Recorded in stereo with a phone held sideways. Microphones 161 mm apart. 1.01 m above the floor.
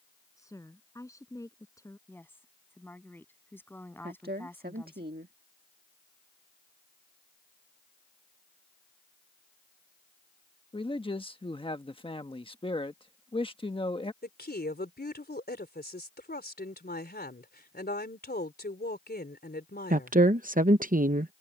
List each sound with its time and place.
0.4 s a woman speaking: 20° left (ahead or behind)
2.1 s a woman speaking: 10° left (ahead or behind)
4.0 s a woman speaking: 75° right (ahead or behind)
10.7 s a man speaking: 30° left (ahead or behind)
14.2 s a woman speaking: 80° left
19.9 s a woman speaking: 60° right (ahead or behind)